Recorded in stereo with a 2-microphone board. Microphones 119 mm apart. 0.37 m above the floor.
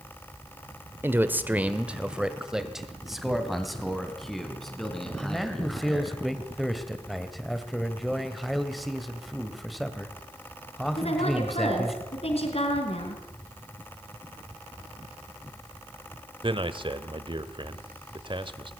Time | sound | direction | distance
1.0 | a man speaking | 20° right (ahead or behind) | 1.1 m
5.2 | a man speaking | centre (ahead or behind) | 1.8 m
10.9 | a woman speaking | 55° left (ahead or behind) | 4.5 m
16.4 | a man speaking | 45° right (ahead or behind) | 1.1 m